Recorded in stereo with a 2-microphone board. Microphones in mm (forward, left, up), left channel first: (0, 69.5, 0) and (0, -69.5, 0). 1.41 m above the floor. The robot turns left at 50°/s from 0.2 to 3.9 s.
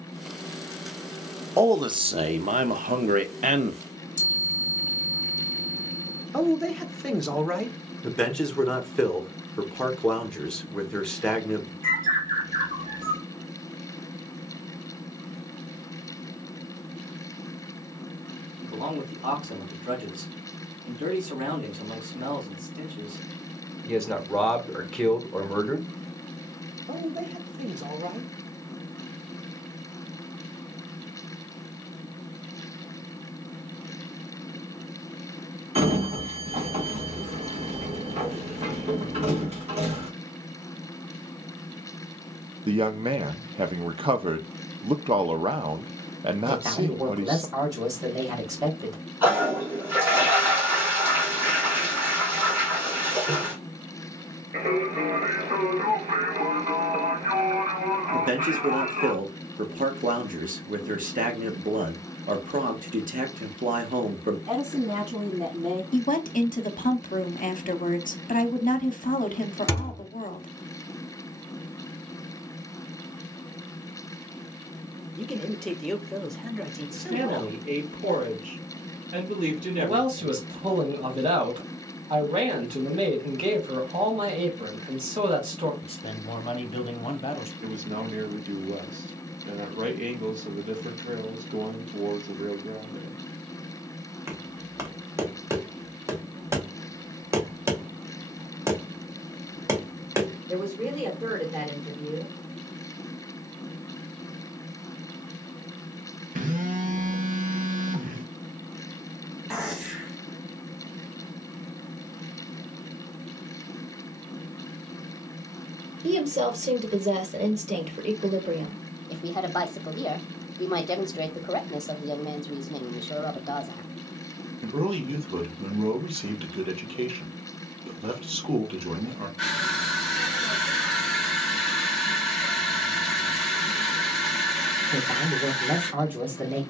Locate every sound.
1.6 s a man speaking: 15° right, 0.5 m; by 3.8 s 130° right, 0.5 m
3.9 s a chime: 65° right (ahead or behind), 3 m
6.3 s a man speaking: centre (ahead or behind), 0.8 m
8.0 s a man speaking: 5° left (ahead or behind), 0.9 m
11.8 s a bird: 75° right (ahead or behind), 2.5 m
18.6 s a man speaking: 70° right (ahead or behind), 2.5 m
23.9 s a man speaking: 5° left (ahead or behind), 1.0 m
26.9 s a man speaking: 60° right (ahead or behind), 1.0 m
35.8 s a sliding door: 50° right (ahead or behind), 1.4 m
42.7 s a man speaking: 40° right (ahead or behind), 0.5 m
46.5 s a man speaking: 25° right (ahead or behind), 1.5 m
49.2 s a toilet flushing: 15° right (ahead or behind), 1.9 m
54.5 s singing: 65° right (ahead or behind), 1.8 m
58.1 s a man speaking: 75° right (ahead or behind), 1.1 m
64.5 s a woman speaking: 50° right (ahead or behind), 3 m
65.9 s a woman speaking: 75° left (ahead or behind), 0.7 m
69.7 s a thud: 20° left (ahead or behind), 1.4 m
75.2 s a man speaking: 5° left (ahead or behind), 0.9 m
76.9 s a man speaking: 70° right (ahead or behind), 2.5 m
79.8 s a man speaking: 60° right (ahead or behind), 1.6 m
85.8 s a man speaking: 45° left (ahead or behind), 0.8 m
87.6 s a man speaking: 65° right (ahead or behind), 1.4 m
94.3 s knocking: 20° right (ahead or behind), 0.8 m
100.5 s a woman speaking: 15° right (ahead or behind), 1.9 m
106.3 s a phone buzzing: 75° right (ahead or behind), 0.9 m
109.5 s a gunshot: 5° right (ahead or behind), 1.2 m
116.0 s a woman speaking: 55° right (ahead or behind), 1.1 m
119.1 s a woman speaking: 25° left (ahead or behind), 0.7 m
124.6 s a man speaking: 45° right (ahead or behind), 1.0 m
129.4 s crushing: centre (ahead or behind), 1.1 m
134.9 s a man speaking: 15° right (ahead or behind), 1.1 m